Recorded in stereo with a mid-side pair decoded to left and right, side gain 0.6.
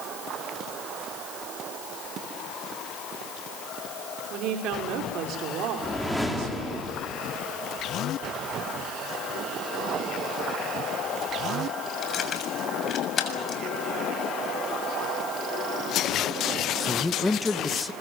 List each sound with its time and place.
4.3 s a woman speaking: 65° right, 6 m
5.8 s a whoosh: 5° right, 4 m
12.0 s keys jangling: 40° left, 7 m
16.8 s a man speaking: 10° left, 1.4 m